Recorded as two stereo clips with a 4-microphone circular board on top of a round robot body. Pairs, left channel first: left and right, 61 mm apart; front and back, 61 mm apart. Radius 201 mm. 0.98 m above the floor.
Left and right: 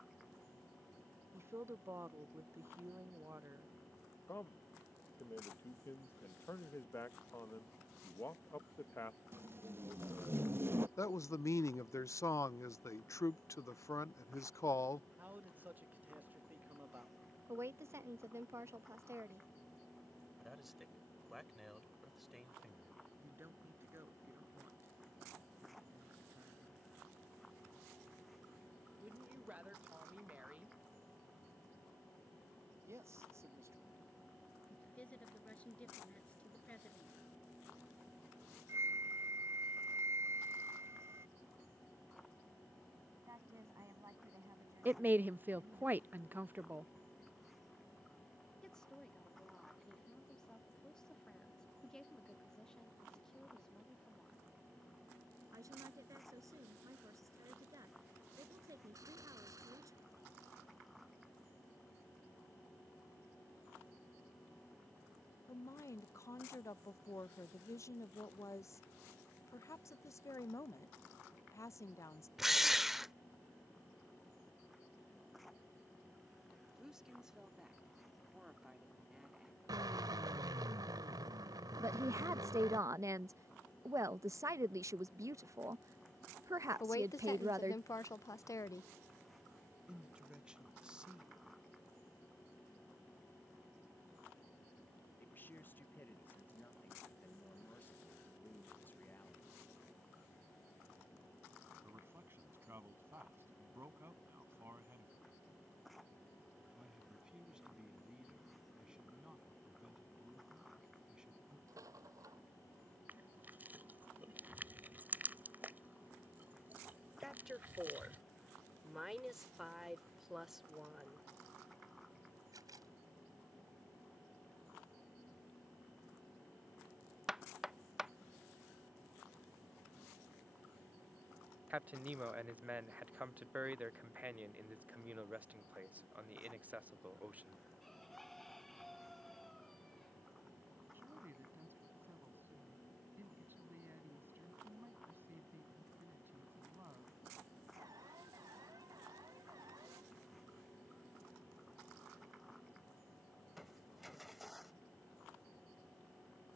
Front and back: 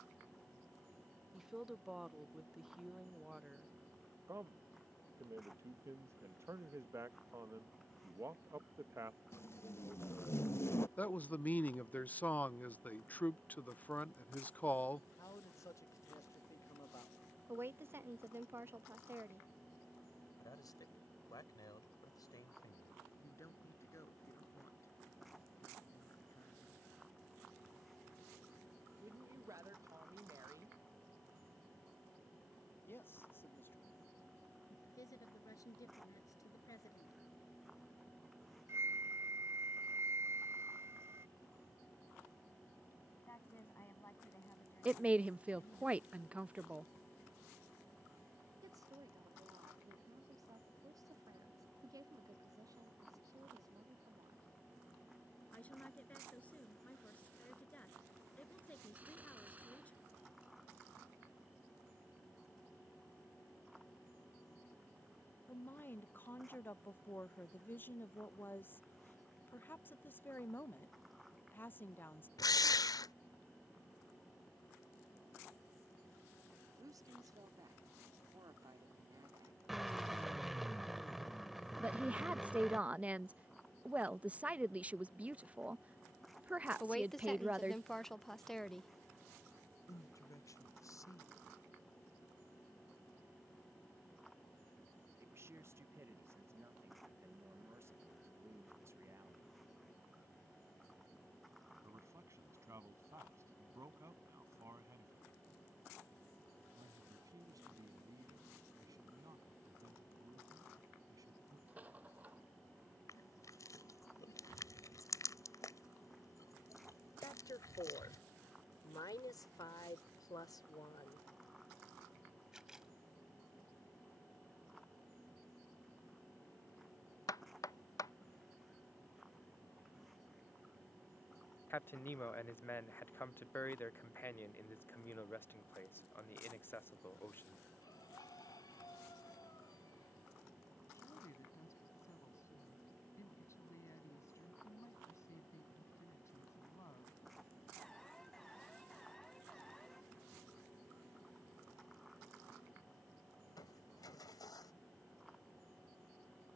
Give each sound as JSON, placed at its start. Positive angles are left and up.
{"t": 1.3, "sound": "a woman speaking", "azimuth_deg": -100}
{"t": 4.3, "sound": "a man speaking", "azimuth_deg": 140}
{"t": 9.3, "sound": "tape being pulled", "azimuth_deg": -40}
{"t": 11.0, "sound": "a man speaking", "azimuth_deg": 60}
{"t": 15.2, "sound": "a man speaking", "azimuth_deg": -30}
{"t": 17.5, "sound": "a woman speaking", "azimuth_deg": -130}
{"t": 20.4, "sound": "a man speaking", "azimuth_deg": -5}
{"t": 23.2, "sound": "a woman speaking", "azimuth_deg": -40}
{"t": 29.0, "sound": "a woman speaking", "azimuth_deg": -155}
{"t": 32.8, "sound": "a man speaking", "azimuth_deg": -50}
{"t": 34.7, "sound": "a woman speaking", "azimuth_deg": 20}
{"t": 38.7, "sound": "a flute", "azimuth_deg": -135}
{"t": 43.3, "sound": "a woman speaking", "azimuth_deg": -50}
{"t": 44.9, "sound": "a woman speaking", "azimuth_deg": -125}
{"t": 48.6, "sound": "a woman speaking", "azimuth_deg": 170}
{"t": 55.5, "sound": "a woman speaking", "azimuth_deg": -65}
{"t": 59.0, "sound": "a gunshot", "azimuth_deg": -115}
{"t": 65.5, "sound": "a woman speaking", "azimuth_deg": 55}
{"t": 72.4, "sound": "a drill", "azimuth_deg": -5}
{"t": 76.7, "sound": "a woman speaking", "azimuth_deg": -170}
{"t": 79.7, "sound": "a drill", "azimuth_deg": -90}
{"t": 81.8, "sound": "a woman speaking", "azimuth_deg": -115}
{"t": 86.8, "sound": "a woman speaking", "azimuth_deg": 85}
{"t": 89.9, "sound": "a man speaking", "azimuth_deg": -15}
{"t": 95.2, "sound": "a man speaking", "azimuth_deg": 145}
{"t": 101.8, "sound": "a man speaking", "azimuth_deg": -140}
{"t": 106.7, "sound": "a man speaking", "azimuth_deg": -165}
{"t": 111.7, "sound": "a rattle", "azimuth_deg": -115}
{"t": 113.1, "sound": "crushing", "azimuth_deg": -30}
{"t": 117.2, "sound": "a woman speaking", "azimuth_deg": -5}
{"t": 122.5, "sound": "a camera shutter", "azimuth_deg": -100}
{"t": 127.3, "sound": "knocking", "azimuth_deg": -10}
{"t": 131.7, "sound": "a man speaking", "azimuth_deg": -35}
{"t": 137.8, "sound": "a bird", "azimuth_deg": 5}
{"t": 140.9, "sound": "a woman speaking", "azimuth_deg": -35}
{"t": 147.8, "sound": "an alarm", "azimuth_deg": -80}
{"t": 153.5, "sound": "crushing", "azimuth_deg": -5}